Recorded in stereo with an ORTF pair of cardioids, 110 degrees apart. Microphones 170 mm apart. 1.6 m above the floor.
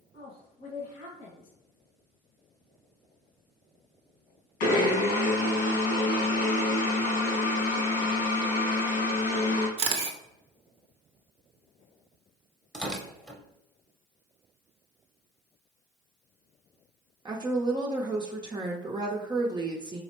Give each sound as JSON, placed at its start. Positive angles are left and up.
{"t": 0.1, "sound": "a woman speaking", "azimuth_deg": 70, "distance_m": 1.5}
{"t": 4.6, "sound": "a blender", "azimuth_deg": 65, "distance_m": 1.5}
{"t": 9.8, "sound": "a camera shutter", "azimuth_deg": -35, "distance_m": 0.7}
{"t": 12.7, "sound": "tearing paper", "azimuth_deg": 5, "distance_m": 1.0}
{"t": 17.2, "sound": "a woman speaking", "azimuth_deg": -25, "distance_m": 0.7}